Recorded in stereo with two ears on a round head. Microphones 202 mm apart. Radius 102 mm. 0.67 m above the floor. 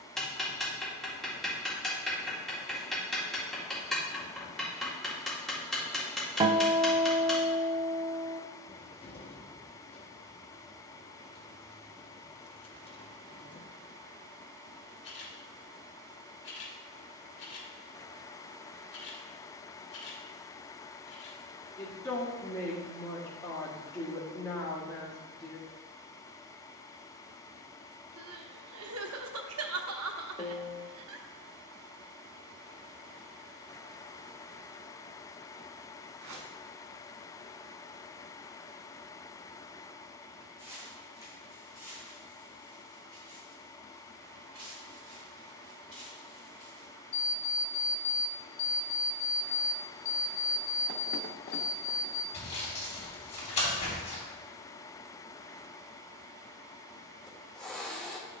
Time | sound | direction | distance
0.2 | ticking | centre (ahead or behind) | 1.8 m
6.4 | a guitar | 20° right (ahead or behind) | 0.5 m
8.7 | a cupboard door | 25° left (ahead or behind) | 0.8 m
15.0 | a camera shutter | 50° left (ahead or behind) | 1.8 m
21.8 | a woman speaking | 20° left (ahead or behind) | 1.5 m
28.2 | crying | 65° right (ahead or behind) | 0.7 m
30.4 | a piano | 20° left (ahead or behind) | 0.6 m
36.2 | a whoosh | 55° right (ahead or behind) | 1.4 m
40.6 | footsteps | 10° right (ahead or behind) | 2.5 m
47.1 | an alarm clock | 45° left (ahead or behind) | 0.6 m
52.3 | sawing | 30° left (ahead or behind) | 3.5 m
57.2 | a hiss | 5° left (ahead or behind) | 1.4 m